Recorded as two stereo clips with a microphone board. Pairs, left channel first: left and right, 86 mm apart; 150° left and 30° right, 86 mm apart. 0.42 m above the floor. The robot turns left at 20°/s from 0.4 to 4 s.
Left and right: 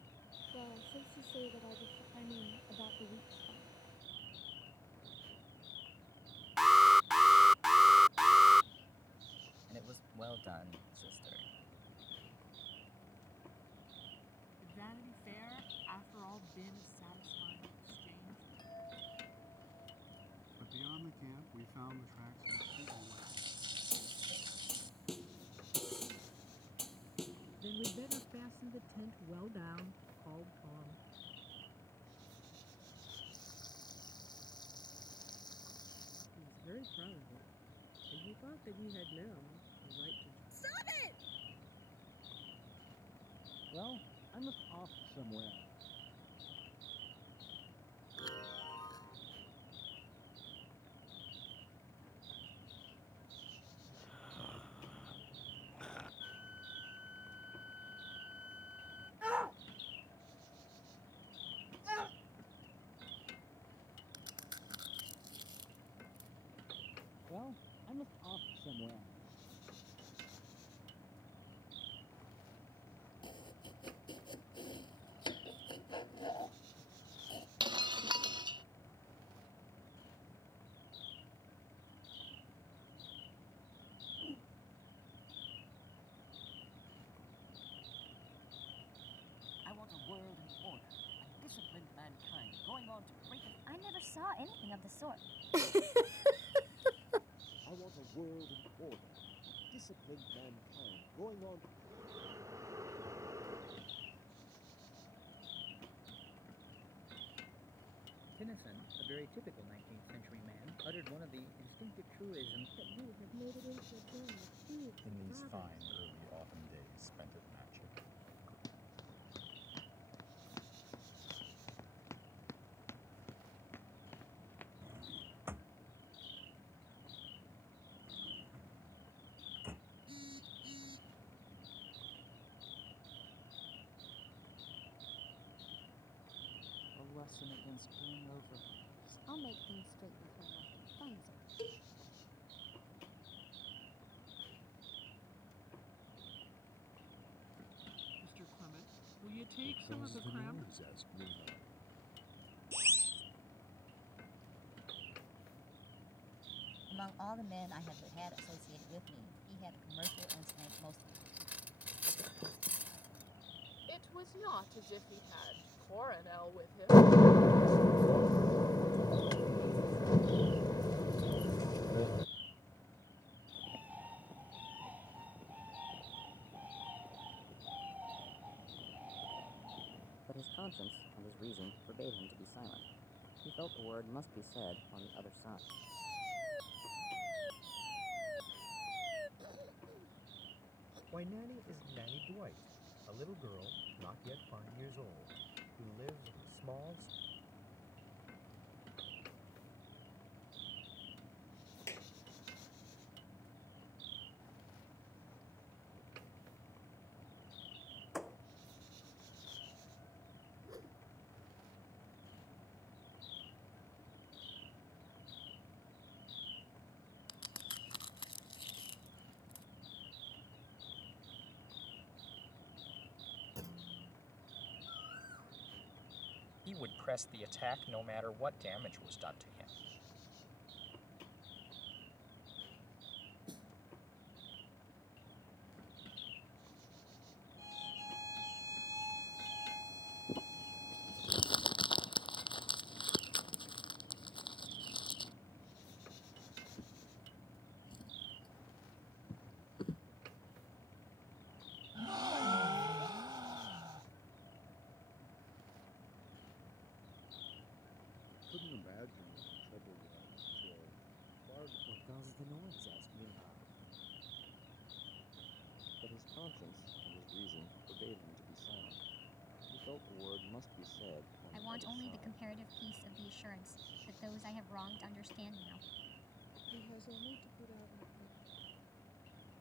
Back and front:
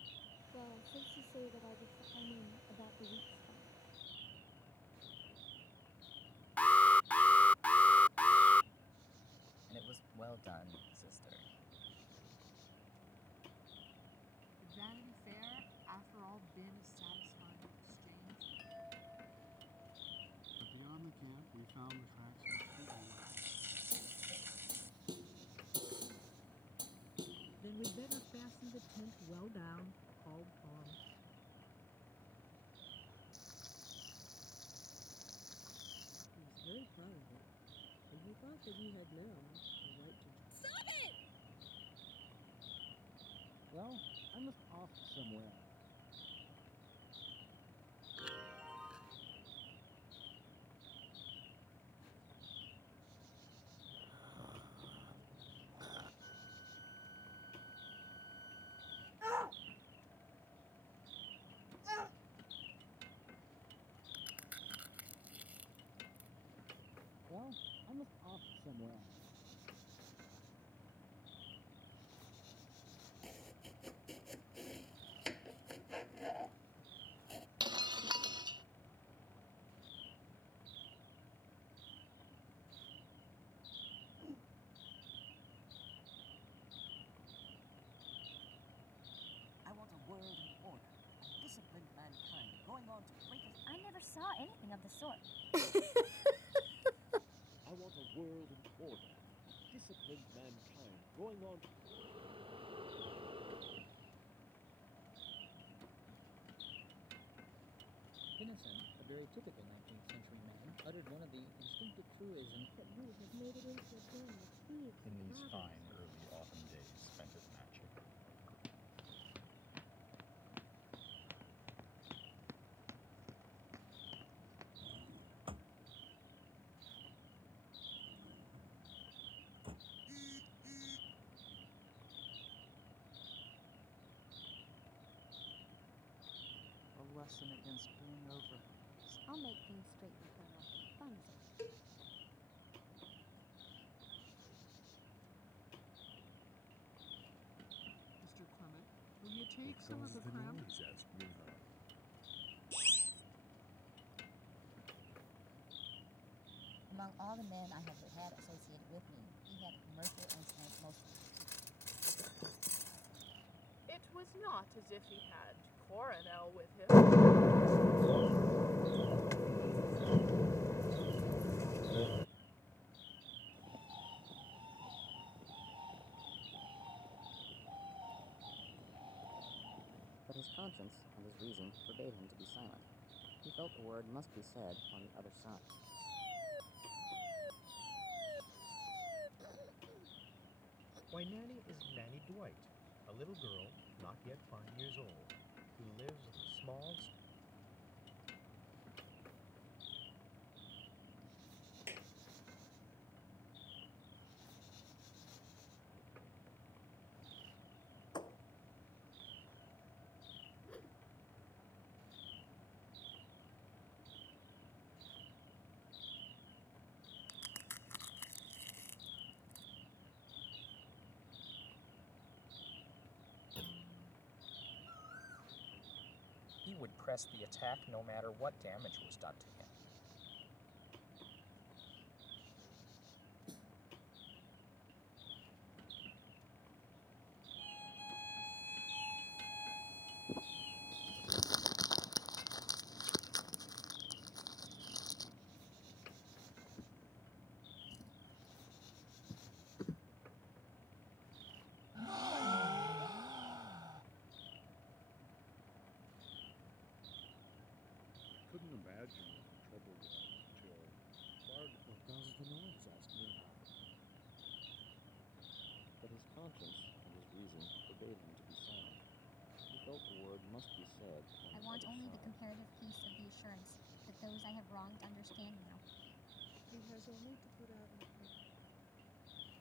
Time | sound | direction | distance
0.5 | a woman speaking | 120° left | ?
2.1 | a woman speaking | 170° left | ?
6.6 | an alarm | 170° right | ?
9.7 | a man speaking | 155° right | ?
14.6 | a woman speaking | 25° left | ?
18.6 | a chime | 60° left | ?
20.6 | a man speaking | 45° right | ?
22.4 | a running tap | 90° right | ?
23.9 | a snare drum | 5° left | ?
27.6 | a man speaking | 150° right | ?
33.3 | frying | 55° left | ?
36.4 | a woman speaking | 155° left | ?
40.5 | a shout | 140° left | ?
43.7 | a man speaking | 10° left | ?
48.2 | a chime | 50° left | ?
53.9 | snoring | 10° left | ?
56.2 | a flute | 165° right | ?
59.2 | a shout | 35° right | ?
64.1 | a crack | 100° right | ?
67.3 | a man speaking | 10° left | ?
73.2 | chopping | 65° left | ?
77.6 | breaking glass | 60° right | ?
84.2 | a whoosh | 25° left | ?
89.7 | a man speaking | 15° left | ?
93.7 | a woman speaking | 150° right | ?
95.5 | a giggle | 60° right | ?
97.7 | a man speaking | 45° left | ?
101.8 | breathing | 35° right | ?
108.4 | a man speaking | 20° right | ?
112.8 | a woman speaking | 55° right | ?
115.0 | a man speaking | 140° right | ?
118.7 | running footsteps | 45° left | ?
124.8 | a drawer | 25° right | ?
130.1 | a phone buzzing | 90° right | ?
136.9 | a woman speaking | 70° left | ?
139.3 | a woman speaking | 50° left | ?
141.6 | a cowbell | 90° left | ?
148.2 | a woman speaking | 160° right | ?
149.6 | a man speaking | 90° left | ?
152.7 | a siren | 150° right | ?
156.9 | a woman speaking | 5° left | ?
160.0 | cutlery clinking | 160° right | ?
163.9 | a woman speaking | 95° left | ?
166.9 | a door slam | 110° left | ?
173.5 | a bird | 20° right | ?
180.3 | a man speaking | 25° left | ?
185.7 | a fire alarm | straight ahead | ?
189.4 | a cough | 65° right | ?
191.1 | a man speaking | 135° right | ?
196.1 | a pop | 85° left | ?
201.9 | a clap | 30° left | ?
208.1 | a thud | straight behind | ?
210.7 | a whoosh | 135° right | ?
217.3 | a crack | 90° left | ?
223.6 | a clunk | 140° right | ?
224.9 | a bird | 70° right | ?
226.7 | a man speaking | 170° right | ?
233.5 | a snare drum | 60° right | ?
237.6 | a violin | 145° right | ?
240.3 | crumpling | 105° left | ?
246.8 | a drawer | 105° left | ?
251.9 | a gasp | 60° right | ?
258.3 | a man speaking | 50° left | ?
261.9 | a man speaking | 30° right | ?
266.0 | a man speaking | 135° left | ?
271.5 | a woman speaking | 175° right | ?
276.7 | a woman speaking | 95° left | ?